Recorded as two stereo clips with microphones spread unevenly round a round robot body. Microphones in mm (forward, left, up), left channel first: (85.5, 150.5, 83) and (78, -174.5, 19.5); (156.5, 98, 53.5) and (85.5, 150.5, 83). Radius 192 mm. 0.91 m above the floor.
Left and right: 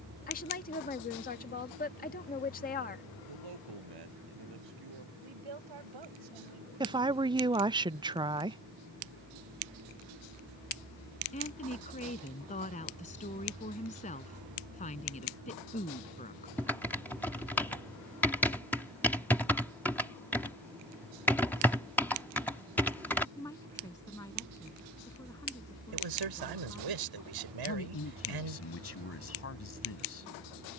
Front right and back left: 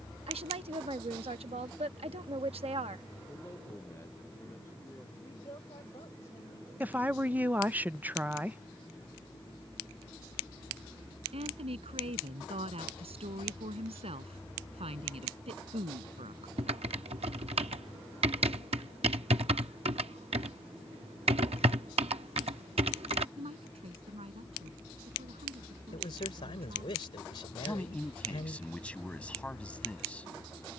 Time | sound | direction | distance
0.3 | a woman speaking | 160° left | ?
3.2 | a man speaking | 115° right | ?
5.2 | a woman speaking | 105° right | ?
6.8 | a woman speaking | 130° right | ?
11.3 | a woman speaking | 160° left | ?
16.6 | typing on a keyboard | 175° left | ?
23.4 | a woman speaking | 170° left | ?
25.9 | a man speaking | 85° right | ?
27.6 | a man speaking | 40° left | ?